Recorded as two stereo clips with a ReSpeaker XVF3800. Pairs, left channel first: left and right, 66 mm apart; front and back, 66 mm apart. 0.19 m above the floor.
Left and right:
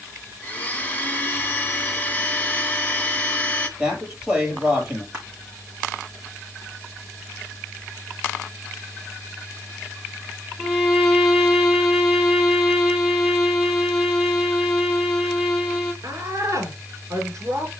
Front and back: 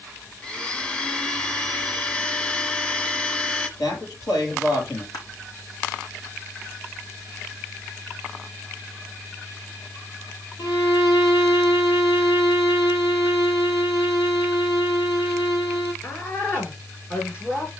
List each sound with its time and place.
0.4 s a blender: 55° left, 1.2 m
3.8 s a man speaking: 15° right, 5 m
5.1 s crushing: 15° right, 4.5 m
10.6 s a violin: 5° left, 2 m
16.0 s a woman speaking: 55° right, 2.5 m